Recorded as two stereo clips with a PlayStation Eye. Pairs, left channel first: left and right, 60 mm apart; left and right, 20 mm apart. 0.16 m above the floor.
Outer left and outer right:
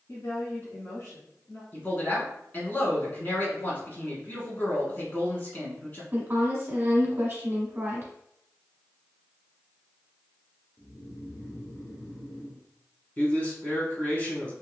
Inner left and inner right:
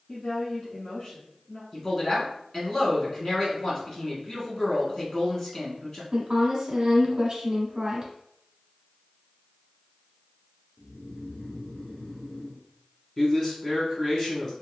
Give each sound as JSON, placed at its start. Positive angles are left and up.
{"t": 0.1, "sound": "a woman speaking", "side_deg": 40, "distance_m": 1.3}
{"t": 1.7, "sound": "a man speaking", "side_deg": 30, "distance_m": 1.4}
{"t": 6.1, "sound": "a woman speaking", "side_deg": -25, "distance_m": 1.1}
{"t": 10.8, "sound": "snoring", "side_deg": 65, "distance_m": 1.4}
{"t": 13.2, "sound": "a man speaking", "side_deg": 25, "distance_m": 1.3}